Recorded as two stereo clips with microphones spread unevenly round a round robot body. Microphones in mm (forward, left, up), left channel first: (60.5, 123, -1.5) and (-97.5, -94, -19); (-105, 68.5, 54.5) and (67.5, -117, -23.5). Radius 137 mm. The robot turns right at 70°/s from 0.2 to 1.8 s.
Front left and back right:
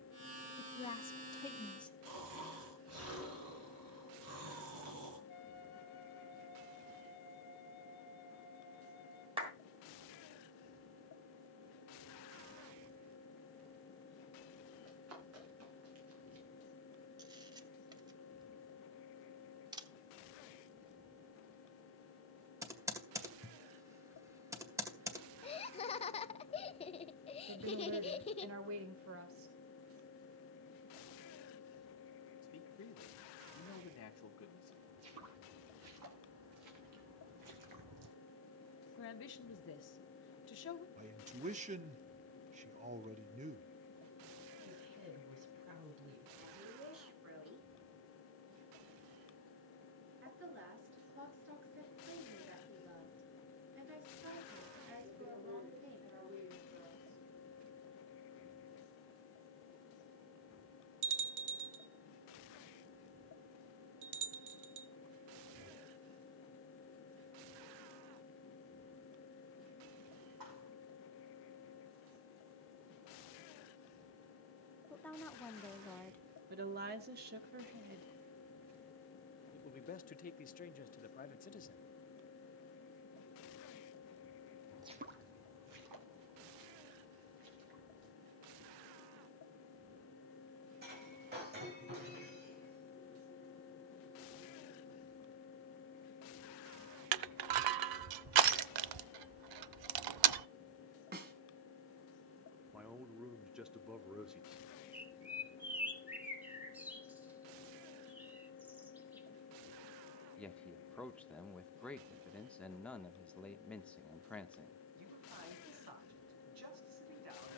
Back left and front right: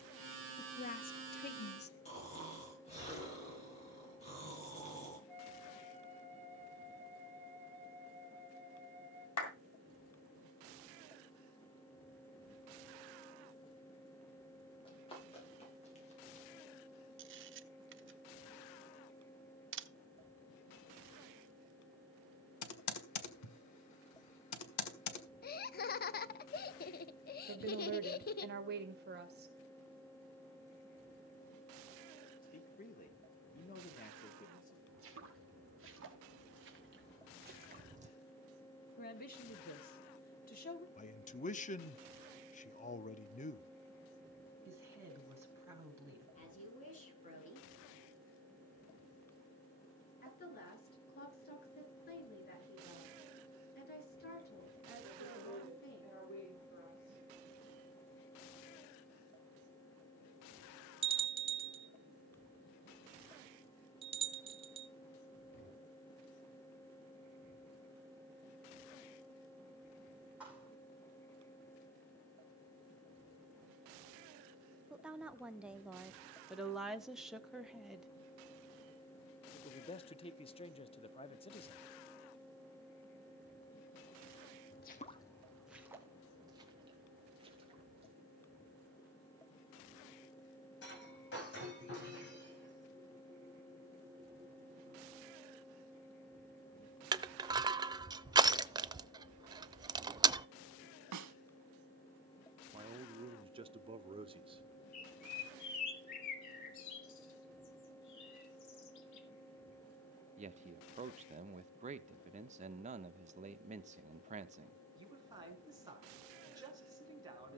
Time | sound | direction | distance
0.6 | a woman speaking | 55° left | 0.7 m
2.0 | snoring | 160° right | 8 m
5.3 | a flute | 35° left | 1.8 m
9.4 | a clap | 165° left | 4 m
14.8 | running footsteps | 160° right | 8.5 m
17.2 | a camera shutter | 55° right | 0.9 m
22.6 | typing on a keyboard | 155° left | 1.9 m
25.4 | laughter | 90° left | 0.6 m
27.5 | a woman speaking | 85° right | 1.6 m
32.4 | a man speaking | 65° left | 1.1 m
34.9 | footsteps | 85° right | 5 m
39.0 | a woman speaking | 70° left | 1.1 m
41.0 | a man speaking | 160° right | 0.8 m
44.6 | a woman speaking | 125° right | 7.5 m
46.4 | a woman speaking | 165° right | 7 m
50.2 | a woman speaking | 170° right | 7 m
55.0 | a woman speaking | straight behind | 6 m
61.0 | a bell | 110° right | 1.1 m
65.5 | knocking | straight behind | 7.5 m
70.4 | a thud | 135° right | 6.5 m
74.9 | a woman speaking | 30° right | 0.8 m
76.5 | a woman speaking | 110° right | 1.4 m
79.5 | a man speaking | 50° left | 0.6 m
84.7 | footsteps | 145° left | 1.0 m
90.8 | breaking glass | straight behind | 10 m
97.1 | crushing | 125° right | 0.6 m
101.1 | a snare drum | 70° right | 1.6 m
102.7 | a man speaking | 45° right | 0.9 m
104.9 | a bird | 150° left | 2.5 m
110.4 | a man speaking | 35° right | 0.8 m
115.0 | a man speaking | 120° right | 4.5 m